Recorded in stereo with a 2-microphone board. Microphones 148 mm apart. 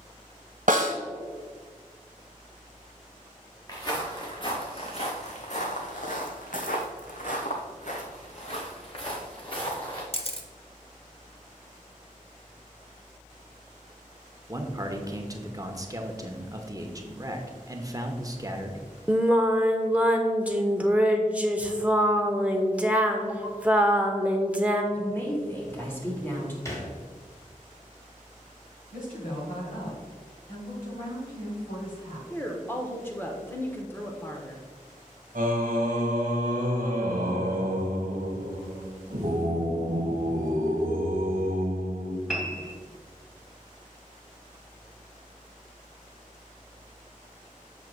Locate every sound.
0.7 s a snare drum: 65° right (ahead or behind), 1.1 m
3.7 s footsteps: 25° left (ahead or behind), 1.9 m; by 10.0 s 35° left (ahead or behind), 2.5 m
10.1 s a camera shutter: 40° left (ahead or behind), 0.8 m
14.5 s a man speaking: 25° right (ahead or behind), 0.8 m
19.1 s singing: 10° right (ahead or behind), 0.6 m
24.9 s a woman speaking: 15° left (ahead or behind), 1.7 m
26.6 s a thud: 20° left (ahead or behind), 1.7 m
28.9 s a woman speaking: 70° left (ahead or behind), 3 m
32.3 s a woman speaking: 15° left (ahead or behind), 1.0 m
35.4 s singing: 75° right (ahead or behind), 1.0 m
42.3 s a piano: centre (ahead or behind), 1.6 m